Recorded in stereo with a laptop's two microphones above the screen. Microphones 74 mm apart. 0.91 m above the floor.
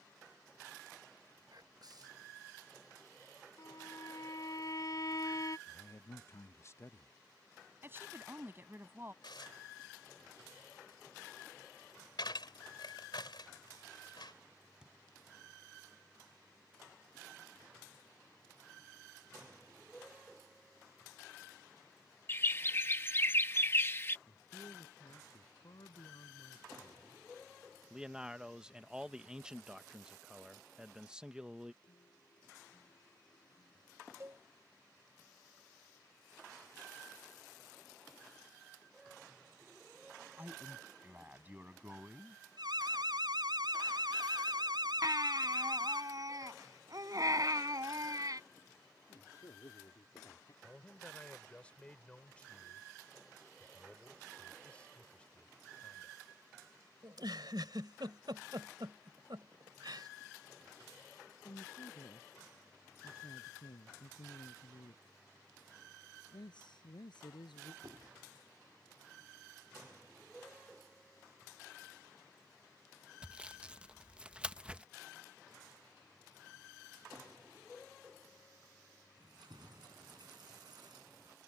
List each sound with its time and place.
1.5 s whispering: 60° right (ahead or behind)
3.6 s a violin: 55° left (ahead or behind)
5.7 s a man speaking: 35° left (ahead or behind)
7.8 s a woman speaking: 30° right (ahead or behind)
9.2 s dishes clattering: 85° left
14.8 s a thud: 10° right (ahead or behind)
22.3 s a bird: 35° left (ahead or behind)
24.3 s a man speaking: 65° left (ahead or behind)
27.9 s a man speaking: 10° right (ahead or behind)
31.8 s a guitar: 80° left
34.2 s a cowbell: 35° right (ahead or behind)
40.4 s a man speaking: 20° right (ahead or behind)
42.6 s an alarm: 75° right (ahead or behind)
45.0 s a baby crying: 55° right (ahead or behind)
49.1 s a man speaking: 65° left (ahead or behind)
50.6 s a man speaking: 15° left (ahead or behind)
57.0 s a giggle: 70° right (ahead or behind)
61.5 s a woman speaking: 85° left
67.8 s a squeak: 65° right (ahead or behind)
73.2 s sawing: 15° right (ahead or behind)
79.2 s keys jangling: 70° right (ahead or behind)